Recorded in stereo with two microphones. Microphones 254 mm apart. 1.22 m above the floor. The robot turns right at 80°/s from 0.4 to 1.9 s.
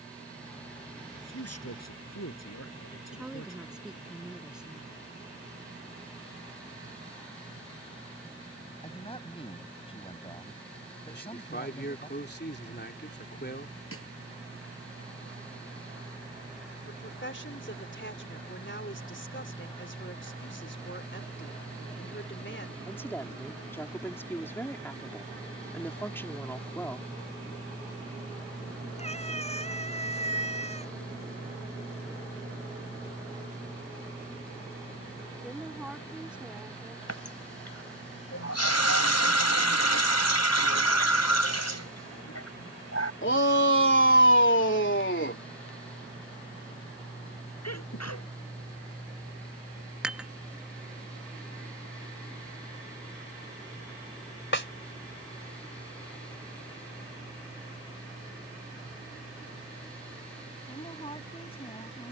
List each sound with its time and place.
1.1 s a man speaking: 40° left; by 3.7 s 100° left
3.1 s a woman speaking: 5° right (ahead or behind)
8.8 s a man speaking: 20° left (ahead or behind)
11.1 s a man speaking: 40° left (ahead or behind)
13.9 s a snare drum: 55° left (ahead or behind)
16.9 s a woman speaking: 45° left (ahead or behind)
22.9 s a woman speaking: 10° left (ahead or behind)
29.0 s a cat meowing: 25° left (ahead or behind)
35.4 s a woman speaking: 5° right (ahead or behind)
37.1 s a running tap: 70° left (ahead or behind)
43.2 s a shout: 50° left (ahead or behind)
47.6 s a sneeze: 80° left
50.0 s dishes clattering: 5° right (ahead or behind)
54.5 s a snare drum: 50° left (ahead or behind)
60.7 s a woman speaking: 20° left (ahead or behind)